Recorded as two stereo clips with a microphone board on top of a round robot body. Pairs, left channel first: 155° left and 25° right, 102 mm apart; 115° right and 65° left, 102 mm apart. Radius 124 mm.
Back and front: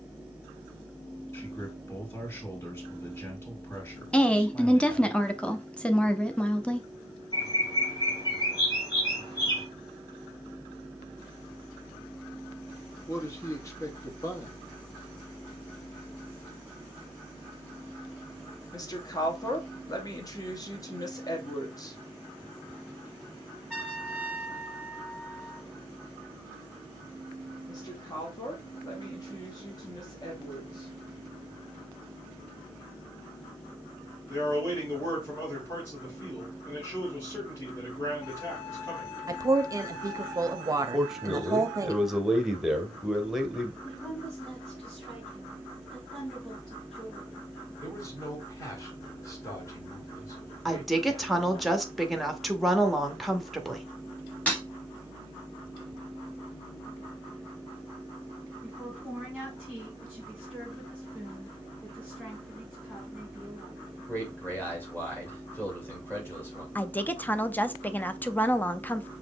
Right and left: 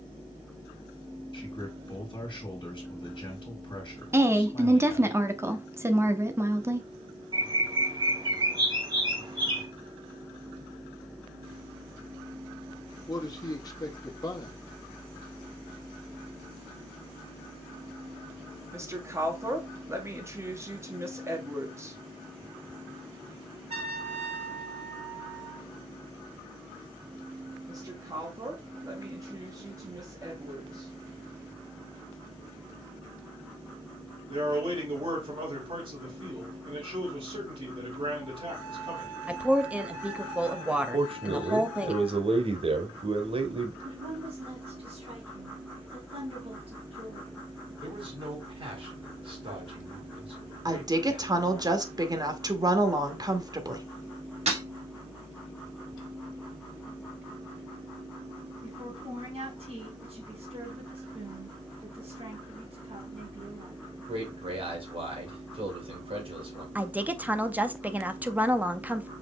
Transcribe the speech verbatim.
She gripped both our shoulders with a gentle pressure. A, an indefinite article, said Margaret mildly. What does he expect to find? Mister Calthorpe, let me introduce you to Miss Edwards. Mister Calthorpe, let me introduce you to Miss Edwards. They are awaiting the word from other parts of the field, and it shows with certainty that a grand attack is coming. I poured in a beakerful of water. Fortunately, and the whole thing... there was a lady there who had lately... But when was next to strike him? The thunderbolt of joy. There was no passion in the stodgy movements. I dig a tunnel just big enough to run along comfortably. Before pouring out tea, it should be stirred with a spoon, that the strength of its cup may be alike. Great gray eyes wide, filled with incredulous wonder. I dig a tunnel just big enough to run along comfortably.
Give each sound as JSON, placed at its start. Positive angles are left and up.
{"t": 1.3, "sound": "a man speaking", "azimuth_deg": -145, "distance_m": 2.0}
{"t": 4.1, "sound": "a woman speaking", "azimuth_deg": 90, "distance_m": 0.9}
{"t": 7.3, "sound": "a bird", "azimuth_deg": 110, "distance_m": 2.5}
{"t": 13.1, "sound": "a man speaking", "azimuth_deg": -150, "distance_m": 1.4}
{"t": 18.7, "sound": "a woman speaking", "azimuth_deg": 120, "distance_m": 1.7}
{"t": 23.7, "sound": "a trumpet", "azimuth_deg": 75, "distance_m": 2.5}
{"t": 27.7, "sound": "a woman speaking", "azimuth_deg": 115, "distance_m": 1.4}
{"t": 34.3, "sound": "a man speaking", "azimuth_deg": 100, "distance_m": 3.0}
{"t": 39.3, "sound": "a woman speaking", "azimuth_deg": 0, "distance_m": 0.8}
{"t": 40.9, "sound": "a man speaking", "azimuth_deg": 65, "distance_m": 1.2}
{"t": 43.8, "sound": "a woman speaking", "azimuth_deg": 75, "distance_m": 2.5}
{"t": 47.8, "sound": "a man speaking", "azimuth_deg": 100, "distance_m": 2.5}
{"t": 50.6, "sound": "a woman speaking", "azimuth_deg": 70, "distance_m": 1.1}
{"t": 54.5, "sound": "breaking glass", "azimuth_deg": 80, "distance_m": 3.0}
{"t": 58.6, "sound": "a woman speaking", "azimuth_deg": 75, "distance_m": 3.0}
{"t": 64.1, "sound": "a man speaking", "azimuth_deg": 90, "distance_m": 3.0}
{"t": 66.8, "sound": "a woman speaking", "azimuth_deg": 115, "distance_m": 0.7}